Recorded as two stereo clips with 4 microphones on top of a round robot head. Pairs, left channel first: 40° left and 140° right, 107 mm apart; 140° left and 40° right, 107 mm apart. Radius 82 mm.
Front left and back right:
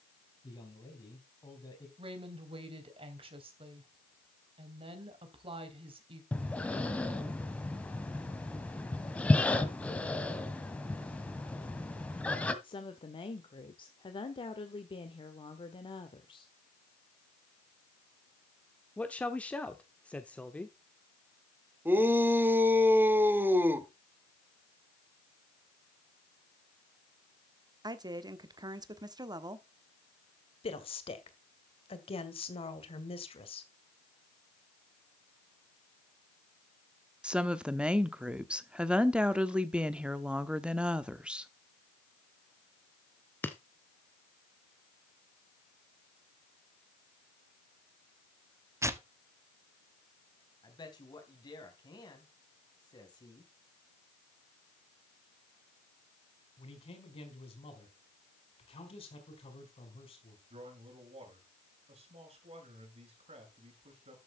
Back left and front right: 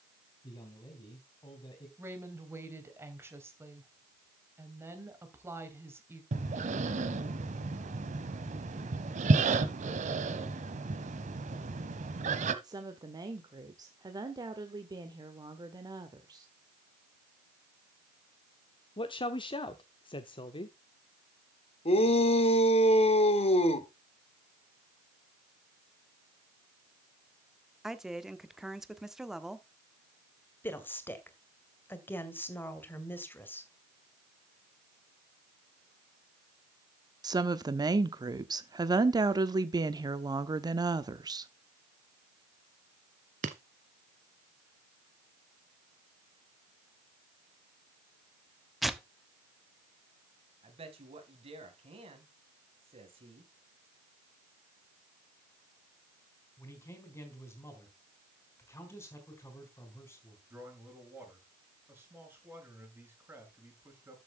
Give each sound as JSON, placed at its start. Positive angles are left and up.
{"t": 0.4, "sound": "a man speaking", "azimuth_deg": 90, "distance_m": 4.0}
{"t": 2.0, "sound": "a woman speaking", "azimuth_deg": -105, "distance_m": 3.0}
{"t": 6.3, "sound": "breathing", "azimuth_deg": -40, "distance_m": 1.4}
{"t": 12.6, "sound": "a woman speaking", "azimuth_deg": 10, "distance_m": 1.5}
{"t": 19.0, "sound": "a man speaking", "azimuth_deg": 115, "distance_m": 1.1}
{"t": 21.9, "sound": "a shout", "azimuth_deg": 150, "distance_m": 1.9}
{"t": 27.8, "sound": "a woman speaking", "azimuth_deg": -125, "distance_m": 1.3}
{"t": 30.6, "sound": "a woman speaking", "azimuth_deg": 70, "distance_m": 2.0}
{"t": 37.2, "sound": "a woman speaking", "azimuth_deg": -65, "distance_m": 1.0}
{"t": 43.4, "sound": "breaking glass", "azimuth_deg": -30, "distance_m": 1.4}
{"t": 48.8, "sound": "tearing paper", "azimuth_deg": -130, "distance_m": 1.4}
{"t": 50.6, "sound": "a man speaking", "azimuth_deg": -10, "distance_m": 4.0}
{"t": 56.6, "sound": "a man speaking", "azimuth_deg": 75, "distance_m": 4.5}
{"t": 60.5, "sound": "a man speaking", "azimuth_deg": -110, "distance_m": 7.0}